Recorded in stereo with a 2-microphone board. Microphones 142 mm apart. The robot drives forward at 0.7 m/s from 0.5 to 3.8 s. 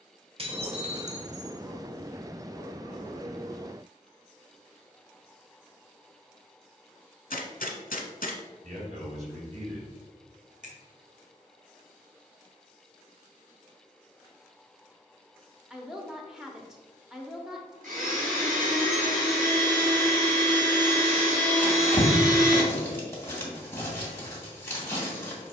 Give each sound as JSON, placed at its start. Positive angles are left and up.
{"t": 0.4, "sound": "dishes clattering", "side_deg": -45, "distance_m": 1.2}
{"t": 7.3, "sound": "a gunshot", "side_deg": 80, "distance_m": 1.0}
{"t": 8.6, "sound": "a man speaking", "side_deg": -55, "distance_m": 2.5}
{"t": 10.6, "sound": "a finger snap", "side_deg": -55, "distance_m": 1.7}
{"t": 15.7, "sound": "a woman speaking", "side_deg": -5, "distance_m": 1.0}
{"t": 17.8, "sound": "a blender", "side_deg": -75, "distance_m": 2.0}
{"t": 21.6, "sound": "a drawer", "side_deg": 20, "distance_m": 2.0}